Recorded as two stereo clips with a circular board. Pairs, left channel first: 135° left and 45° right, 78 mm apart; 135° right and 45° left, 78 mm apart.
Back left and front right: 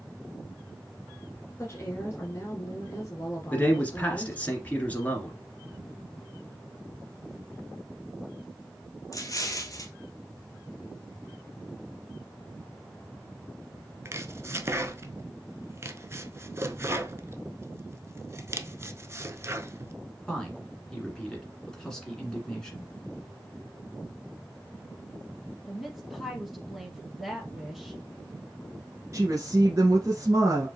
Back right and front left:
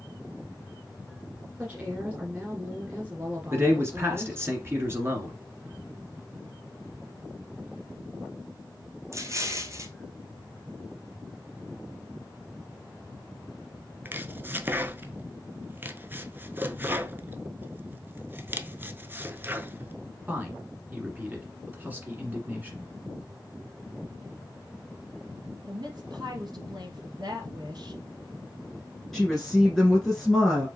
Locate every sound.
1.6 s a woman speaking: 105° left, 1.5 m
3.5 s a man speaking: 75° left, 1.6 m
9.1 s an explosion: 95° left, 1.1 m
14.1 s chopping: 5° right, 0.5 m
20.3 s a woman speaking: 70° left, 1.7 m
25.7 s a woman speaking: 40° left, 2.5 m
29.1 s a woman speaking: 50° right, 1.3 m